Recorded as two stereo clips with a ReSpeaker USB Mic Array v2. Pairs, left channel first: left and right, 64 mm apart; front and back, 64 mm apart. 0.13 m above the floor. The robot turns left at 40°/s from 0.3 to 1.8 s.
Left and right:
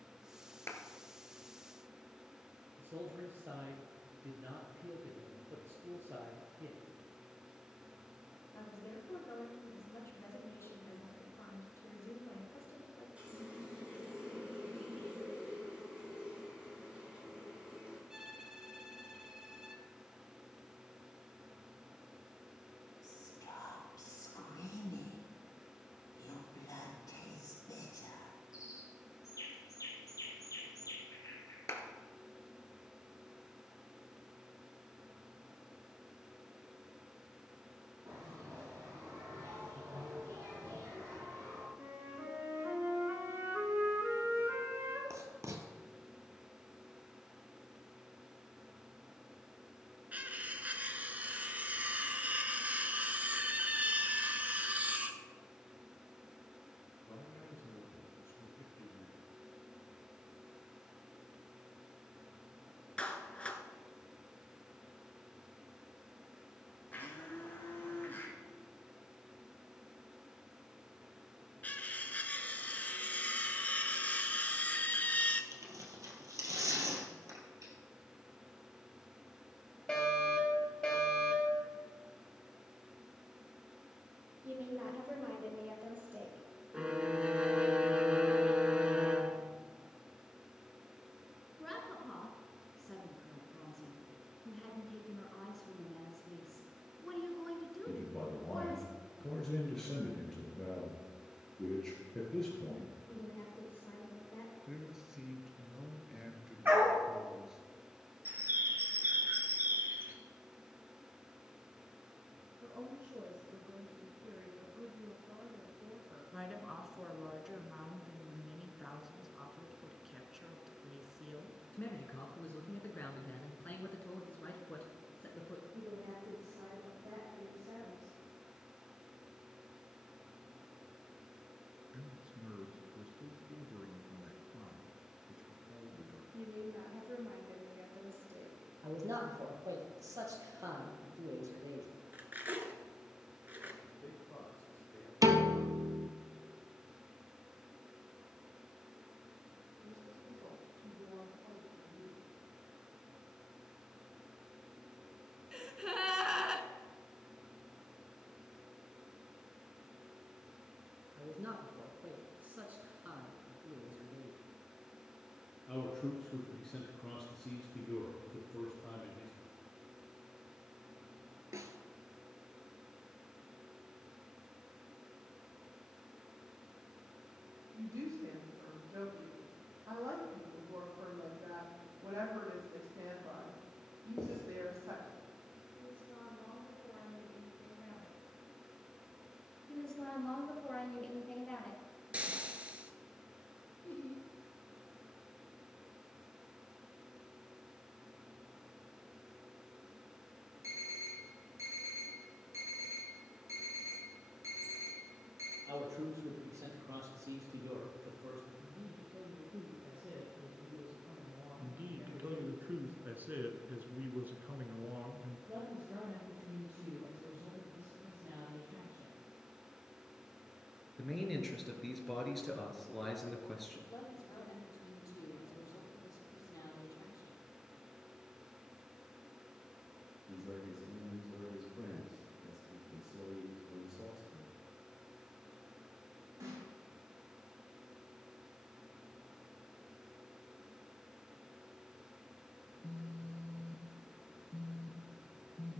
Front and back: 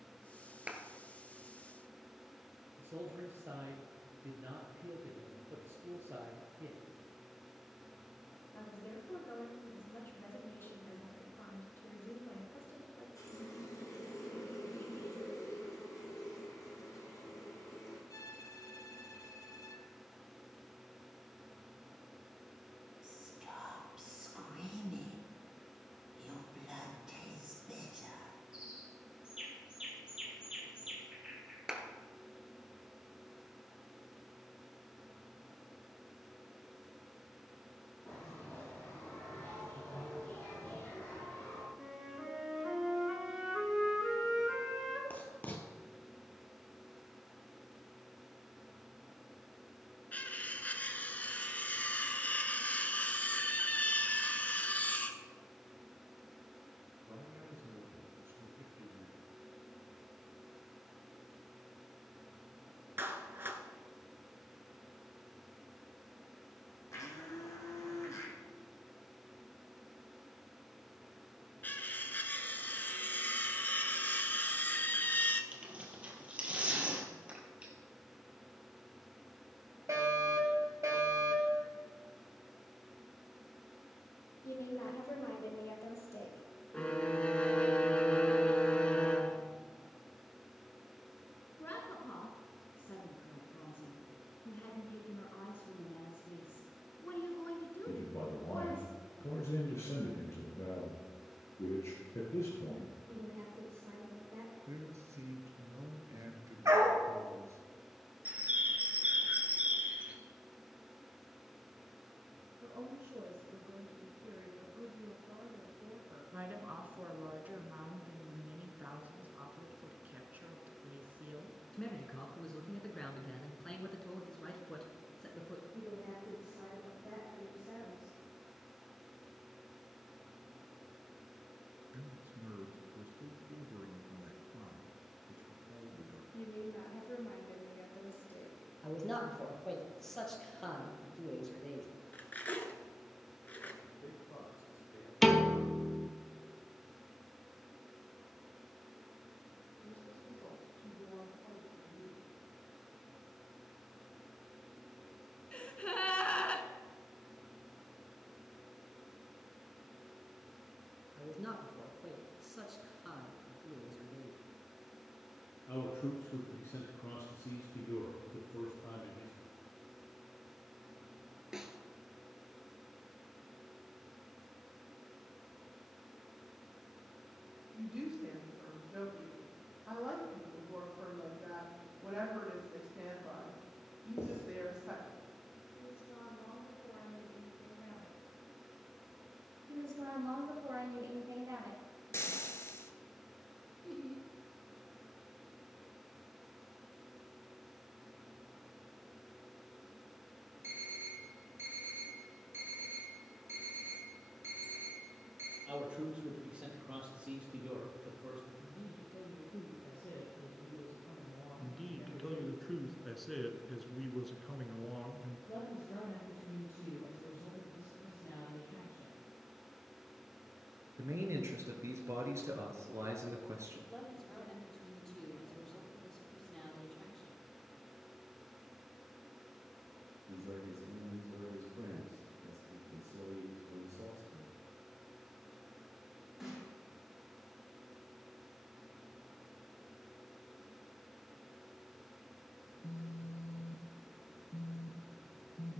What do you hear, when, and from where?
0.7 s a clap: 120° left, 1.5 m; by 0.8 s 115° left, 1.5 m
2.8 s a man speaking: 135° right, 2 m
8.5 s a woman speaking: 50° left, 4 m
13.2 s a running tap: 20° right, 4.5 m
18.1 s a violin: 10° right, 1.0 m
23.0 s whispering: 100° left, 4 m
28.5 s a bird: 105° left, 4.5 m
31.7 s a clap: 105° left, 1.9 m
38.1 s a bell: 55° right, 4 m
41.8 s a flute: 105° right, 2 m
45.1 s writing: 60° right, 1.5 m
50.1 s cutlery clinking: 45° right, 0.8 m
57.1 s a man speaking: 135° left, 4.5 m
63.0 s a clap: 150° left, 1.3 m
66.9 s a blender: 30° left, 2.5 m
71.6 s cutlery clinking: 40° left, 0.9 m
75.5 s tearing paper: 110° right, 2.5 m
79.9 s a fire alarm: 165° left, 4 m
84.4 s a woman speaking: 30° right, 3.5 m
86.7 s a violin: 40° right, 0.6 m
91.6 s a woman speaking: 5° left, 1.3 m
97.9 s a man speaking: 10° left, 2 m
103.1 s a woman speaking: 145° left, 4.5 m
104.7 s a man speaking: 170° right, 1.9 m
106.7 s a dog barking: 145° right, 5.5 m
108.2 s a bird: 125° right, 1.5 m
112.6 s a woman speaking: 130° right, 3 m
116.3 s a woman speaking: 170° right, 1.4 m
121.7 s a man speaking: 70° left, 1.1 m
125.7 s a woman speaking: 90° right, 5.5 m
131.9 s a man speaking: 155° right, 1.3 m
136.3 s a woman speaking: 50° right, 3 m
138.8 s a man speaking: 85° right, 3 m
142.1 s cutlery clinking: 45° right, 1.1 m
143.8 s a man speaking: 30° left, 3 m
145.2 s a piano: 85° right, 0.8 m
149.8 s a woman speaking: 65° right, 4.5 m
155.5 s a gasp: 30° right, 0.8 m
161.2 s a man speaking: 100° right, 1.1 m
165.7 s a man speaking: 10° left, 1.8 m
171.5 s a snare drum: 100° right, 1.0 m
177.7 s a woman speaking: 100° right, 4.5 m
184.2 s writing: 10° left, 5 m
185.7 s a woman speaking: 30° left, 2 m
189.7 s a woman speaking: 165° left, 3 m
192.1 s frying: 30° right, 0.7 m
193.8 s laughter: 95° left, 1.4 m
200.6 s an alarm: 130° right, 4 m
205.7 s a man speaking: 110° right, 3.5 m
208.6 s a man speaking: 30° right, 2 m
211.6 s a man speaking: 85° right, 1.3 m
215.5 s a woman speaking: 35° right, 4 m
221.0 s a man speaking: straight behind, 1.7 m
223.9 s a woman speaking: 80° left, 5 m
230.3 s a man speaking: 175° right, 3.5 m
236.4 s a snare drum: 95° right, 6 m
242.7 s a phone buzzing: 35° left, 1.8 m